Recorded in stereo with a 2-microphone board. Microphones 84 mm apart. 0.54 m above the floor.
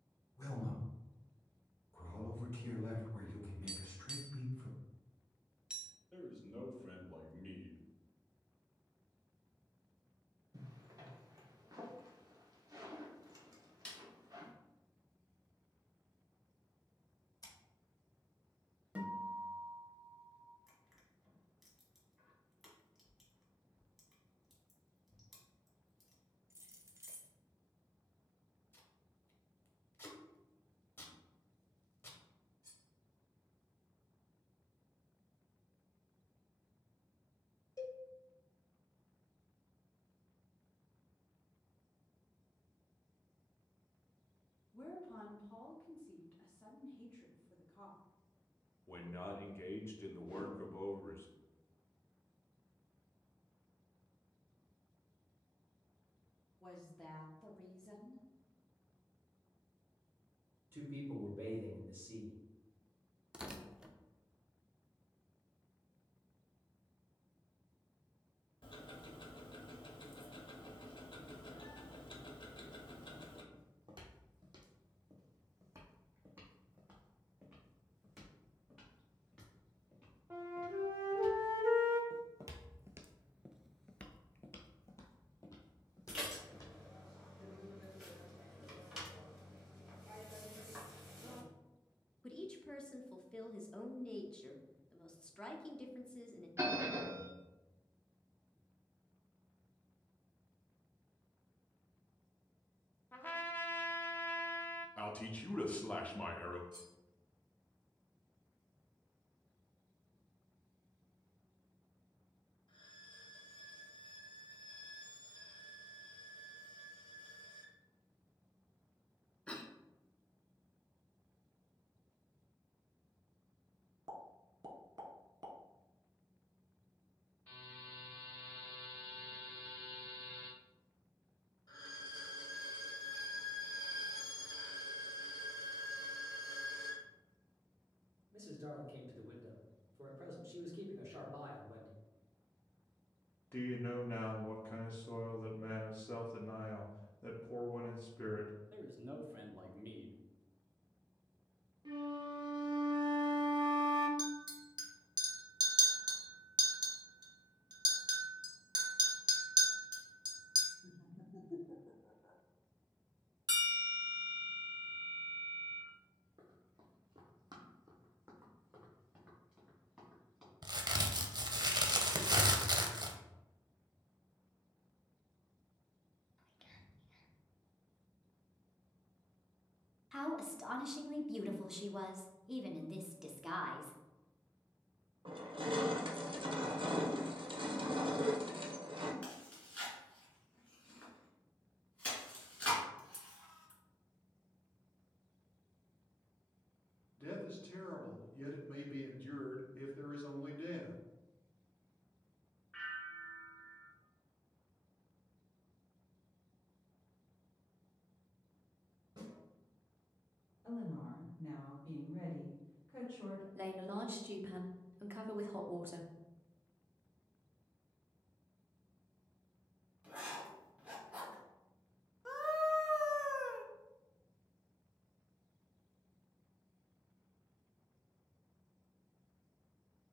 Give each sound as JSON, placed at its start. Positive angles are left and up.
{"t": 0.4, "sound": "a man speaking", "side_deg": 40, "distance_m": 1.5}
{"t": 3.7, "sound": "tapping", "side_deg": -10, "distance_m": 0.9}
{"t": 6.1, "sound": "a man speaking", "side_deg": 0, "distance_m": 1.8}
{"t": 10.5, "sound": "a zipper", "side_deg": -45, "distance_m": 1.0}
{"t": 13.8, "sound": "a snare drum", "side_deg": 10, "distance_m": 1.3}
{"t": 17.4, "sound": "scissors", "side_deg": 45, "distance_m": 1.0}
{"t": 18.9, "sound": "a guitar", "side_deg": -20, "distance_m": 0.9}
{"t": 20.7, "sound": "crushing", "side_deg": 0, "distance_m": 1.5}
{"t": 26.5, "sound": "keys jangling", "side_deg": -35, "distance_m": 0.6}
{"t": 28.7, "sound": "tape being pulled", "side_deg": 25, "distance_m": 1.0}
{"t": 32.6, "sound": "cutlery clinking", "side_deg": -50, "distance_m": 2.0}
{"t": 37.8, "sound": "a cowbell", "side_deg": 45, "distance_m": 0.6}
{"t": 44.7, "sound": "a woman speaking", "side_deg": 20, "distance_m": 0.8}
{"t": 48.9, "sound": "a man speaking", "side_deg": 30, "distance_m": 0.8}
{"t": 50.3, "sound": "a whoosh", "side_deg": -15, "distance_m": 2.0}
{"t": 56.6, "sound": "a woman speaking", "side_deg": 5, "distance_m": 0.7}
{"t": 60.7, "sound": "a man speaking", "side_deg": -25, "distance_m": 1.5}
{"t": 63.3, "sound": "tearing paper", "side_deg": -10, "distance_m": 0.6}
{"t": 68.6, "sound": "ticking", "side_deg": 80, "distance_m": 0.9}
{"t": 73.5, "sound": "footsteps", "side_deg": -70, "distance_m": 1.4}
{"t": 80.3, "sound": "a flute", "side_deg": -30, "distance_m": 1.0}
{"t": 82.1, "sound": "footsteps", "side_deg": -40, "distance_m": 0.9}
{"t": 86.1, "sound": "dishes clattering", "side_deg": -5, "distance_m": 2.0}
{"t": 92.2, "sound": "a woman speaking", "side_deg": 10, "distance_m": 0.6}
{"t": 96.6, "sound": "a bell", "side_deg": -35, "distance_m": 0.8}
{"t": 103.1, "sound": "a trumpet", "side_deg": 25, "distance_m": 0.5}
{"t": 105.0, "sound": "a man speaking", "side_deg": 15, "distance_m": 0.7}
{"t": 106.7, "sound": "cutlery clinking", "side_deg": -60, "distance_m": 1.3}
{"t": 112.7, "sound": "a violin", "side_deg": 75, "distance_m": 0.9}
{"t": 119.5, "sound": "a cough", "side_deg": 10, "distance_m": 0.6}
{"t": 124.1, "sound": "a pop", "side_deg": -50, "distance_m": 0.6}
{"t": 127.5, "sound": "a buzzer", "side_deg": 20, "distance_m": 2.5}
{"t": 131.7, "sound": "a violin", "side_deg": 50, "distance_m": 1.4}
{"t": 138.3, "sound": "a man speaking", "side_deg": -35, "distance_m": 1.5}
{"t": 143.5, "sound": "a man speaking", "side_deg": 25, "distance_m": 0.7}
{"t": 148.7, "sound": "a man speaking", "side_deg": -25, "distance_m": 0.8}
{"t": 151.8, "sound": "a flute", "side_deg": -60, "distance_m": 0.6}
{"t": 154.2, "sound": "a clink", "side_deg": -55, "distance_m": 0.8}
{"t": 160.8, "sound": "laughter", "side_deg": 30, "distance_m": 0.8}
{"t": 163.5, "sound": "a bell", "side_deg": -55, "distance_m": 1.1}
{"t": 166.4, "sound": "running footsteps", "side_deg": -60, "distance_m": 1.8}
{"t": 170.6, "sound": "a crack", "side_deg": -55, "distance_m": 0.6}
{"t": 176.4, "sound": "whispering", "side_deg": 5, "distance_m": 0.8}
{"t": 180.1, "sound": "a woman speaking", "side_deg": -5, "distance_m": 0.7}
{"t": 185.2, "sound": "crushing", "side_deg": -85, "distance_m": 0.6}
{"t": 189.2, "sound": "chewing", "side_deg": 15, "distance_m": 2.5}
{"t": 193.0, "sound": "a camera shutter", "side_deg": -15, "distance_m": 2.0}
{"t": 197.2, "sound": "a man speaking", "side_deg": 20, "distance_m": 1.0}
{"t": 202.7, "sound": "a bell", "side_deg": 10, "distance_m": 1.8}
{"t": 209.2, "sound": "a snare drum", "side_deg": -55, "distance_m": 2.5}
{"t": 210.6, "sound": "a woman speaking", "side_deg": 25, "distance_m": 2.0}
{"t": 213.6, "sound": "a woman speaking", "side_deg": -25, "distance_m": 0.7}
{"t": 220.0, "sound": "writing", "side_deg": -15, "distance_m": 1.2}
{"t": 222.2, "sound": "a scream", "side_deg": 0, "distance_m": 0.8}